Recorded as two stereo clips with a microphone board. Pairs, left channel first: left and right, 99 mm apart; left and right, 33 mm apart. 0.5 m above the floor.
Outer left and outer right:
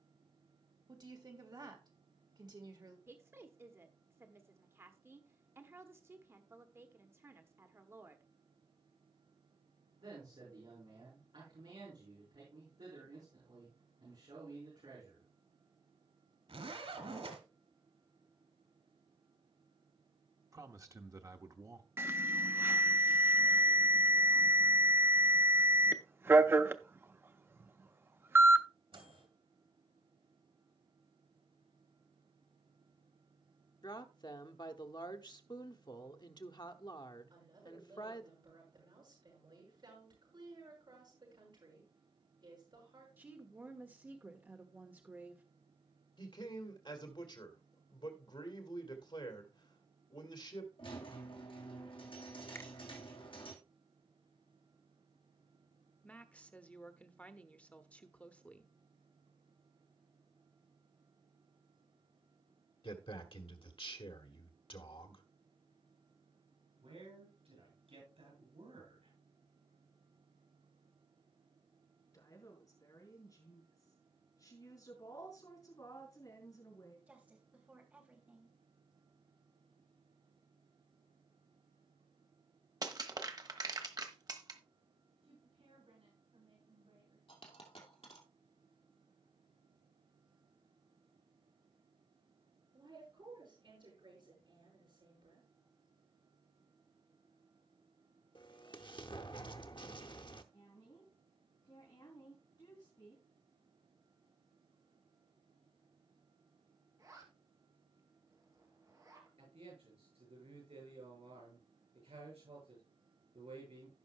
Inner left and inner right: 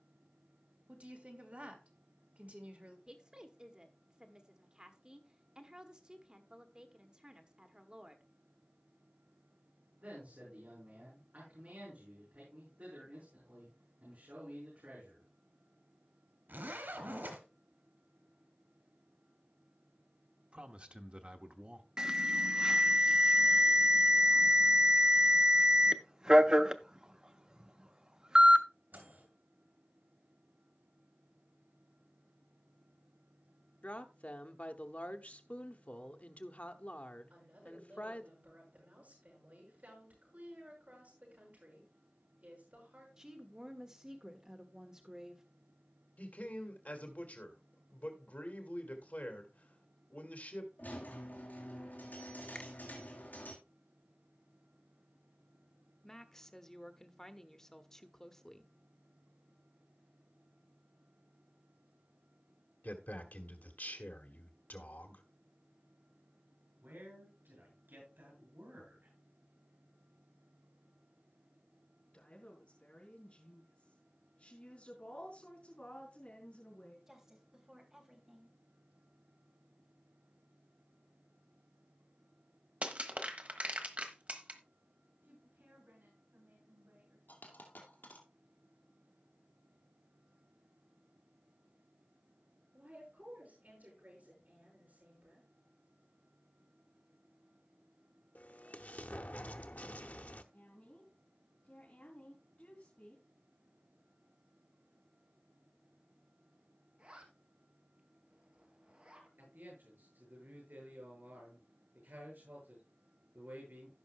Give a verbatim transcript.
What do you think of that?" continued her. "Pig's face, is it?" said Missus McCaskey, and hurled a stewpan full of bacon and turnips at her lord. "Then," said the young man, "I command you to take me thither instantly, and show me the treasure." Promised him that I would walk. Tractor. Drop them by the large spoonful into hot lard, and fry them. Another member of the mouse family, found clear across the country, is the heart. She'd worm a secret out of one's grave. He came as a butcher, but gravely declared, when the ship... Max says you are confining yourself too closely. Get back into the chair, you dog. Where did I get that word? Diva was very ingenious. She used up all sorts of odds and ends in a way. Justice before everything. To prepare rennet for making layers. Why, of course, answered Grace and Anne in the same breath. Annie? Dear Annie, do speak. At the entrance to the Rue de Lyon Marne, the carriage halted, the way being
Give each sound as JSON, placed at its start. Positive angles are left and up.
{"t": 0.9, "sound": "a woman speaking", "side_deg": -45, "distance_m": 1.9}
{"t": 3.1, "sound": "a woman speaking", "side_deg": -25, "distance_m": 1.1}
{"t": 10.0, "sound": "a man speaking", "side_deg": -60, "distance_m": 6.0}
{"t": 16.5, "sound": "a zipper", "side_deg": -80, "distance_m": 1.9}
{"t": 20.5, "sound": "a man speaking", "side_deg": -35, "distance_m": 0.9}
{"t": 22.0, "sound": "an alarm", "side_deg": -25, "distance_m": 0.5}
{"t": 28.9, "sound": "a microwave", "side_deg": -65, "distance_m": 2.0}
{"t": 33.8, "sound": "a woman speaking", "side_deg": 45, "distance_m": 1.0}
{"t": 37.3, "sound": "a woman speaking", "side_deg": -50, "distance_m": 6.5}
{"t": 43.2, "sound": "a woman speaking", "side_deg": -20, "distance_m": 1.6}
{"t": 46.2, "sound": "a man speaking", "side_deg": 50, "distance_m": 1.9}
{"t": 50.8, "sound": "a squeak", "side_deg": 60, "distance_m": 2.5}
{"t": 52.5, "sound": "a finger snap", "side_deg": 30, "distance_m": 0.9}
{"t": 56.0, "sound": "a woman speaking", "side_deg": 15, "distance_m": 0.8}
{"t": 62.8, "sound": "a man speaking", "side_deg": 60, "distance_m": 1.6}
{"t": 66.8, "sound": "a man speaking", "side_deg": -80, "distance_m": 7.5}
{"t": 72.1, "sound": "a woman speaking", "side_deg": 40, "distance_m": 4.5}
{"t": 77.1, "sound": "a woman speaking", "side_deg": -15, "distance_m": 3.5}
{"t": 82.8, "sound": "crushing", "side_deg": -40, "distance_m": 1.2}
{"t": 85.2, "sound": "a woman speaking", "side_deg": -80, "distance_m": 7.0}
{"t": 87.3, "sound": "a dropped coin", "side_deg": 70, "distance_m": 2.0}
{"t": 92.7, "sound": "a woman speaking", "side_deg": -55, "distance_m": 7.0}
{"t": 98.3, "sound": "an explosion", "side_deg": 55, "distance_m": 0.8}
{"t": 100.5, "sound": "a woman speaking", "side_deg": 50, "distance_m": 3.0}
{"t": 107.0, "sound": "a zipper", "side_deg": -35, "distance_m": 2.0}
{"t": 109.4, "sound": "a man speaking", "side_deg": -85, "distance_m": 8.5}